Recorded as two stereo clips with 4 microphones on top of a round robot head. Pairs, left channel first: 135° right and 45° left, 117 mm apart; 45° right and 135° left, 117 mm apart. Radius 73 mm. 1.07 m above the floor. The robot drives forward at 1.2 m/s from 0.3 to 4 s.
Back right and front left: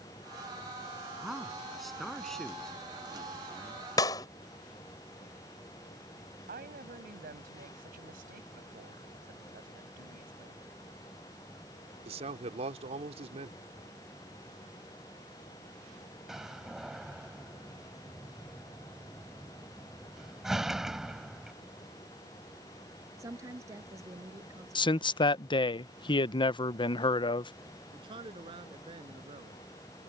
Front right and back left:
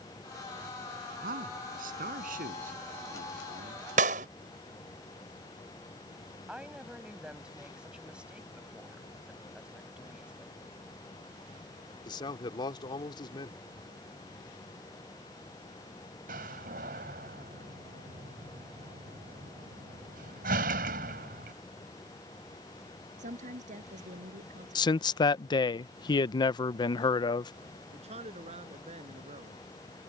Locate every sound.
1.2 s a man speaking: 130° left; by 4.4 s 140° left
4.0 s a clap: 160° left
6.5 s a woman speaking: 50° left
12.1 s a man speaking: 10° left
16.3 s a door slam: 130° left
23.2 s a woman speaking: 110° left
24.8 s a man speaking: 95° right
27.9 s a man speaking: 100° left